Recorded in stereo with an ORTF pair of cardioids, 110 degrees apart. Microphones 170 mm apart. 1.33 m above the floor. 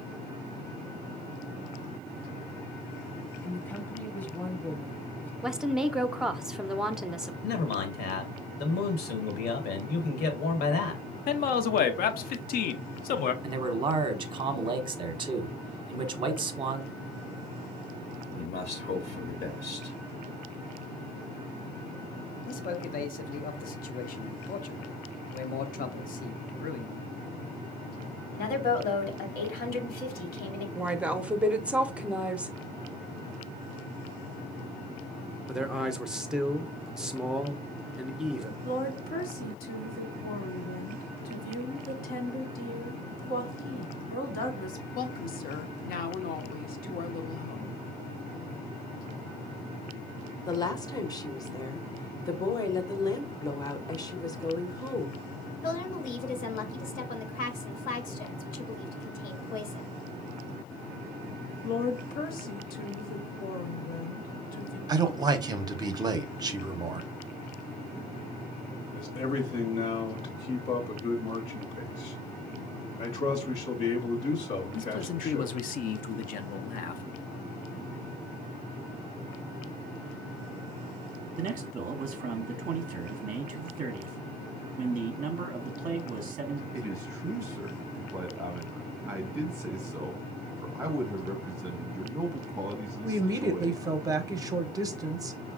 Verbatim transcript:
And the company was one woman. Weston may grow cross from the wantonness of... Never mind, Tad. The moon soon will be up, and you can get warm by that. Ten miles away, perhaps fifteen, somewhere. And there were large, calm lakes there, too, in which white swan... We must hope for the best. He spoke evasively of the situation in Portugal, where more trouble seemed brewing. Another boatload of eight hundred fifty came in... Why, the alphabet itself connives. But their eyes were still, small, and even. Lord Percy to the quarry went, to view the tender deer, quoth he. Earl Douglas, welcome, sir, now and always, to our little home. The last time she was there, the boy let the lamp blow out as she was going home. Children believe it is unlucky to step on the cracks and flagstones, which are believed to contain poison. Lord Percy to the quarry went, to the... I don't like him to be late, she remarked. It's everything now to keep up a good marching pace. I trust we shall be able to do so. This pleasantry was received with a general laugh. The next bill was from the twenty-third of May to the thirtieth, when the number of the plague was seven. It is true, sir, replied Abbott. I did say so, for I would have represented your noble qualities in this We immediately situation. Fell back a short distance,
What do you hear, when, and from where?
3.4 s a woman speaking: 10° left, 0.8 m
5.4 s a woman speaking: 5° right, 0.5 m
7.4 s a man speaking: 70° left, 1.2 m
11.3 s a man speaking: 60° left, 0.6 m
13.4 s a man speaking: 30° right, 0.7 m
18.3 s a man speaking: 65° left, 1.1 m
22.5 s a man speaking: 55° left, 0.7 m
28.3 s a woman speaking: 65° left, 1.3 m
30.8 s a woman speaking: 5° right, 0.6 m
35.5 s a man speaking: 5° right, 0.6 m
38.6 s a woman speaking: 60° left, 1.2 m
45.0 s a woman speaking: 60° left, 0.8 m
50.5 s a woman speaking: 20° left, 0.7 m
55.6 s a woman speaking: 55° left, 0.9 m
61.6 s a woman speaking: 55° left, 0.9 m
64.9 s a man speaking: 25° right, 0.7 m
68.9 s a man speaking: 55° left, 1.0 m
74.7 s a man speaking: 55° left, 0.5 m
81.4 s a man speaking: 40° right, 0.7 m
86.7 s a man speaking: 20° right, 0.9 m
93.0 s a woman speaking: 20° right, 0.7 m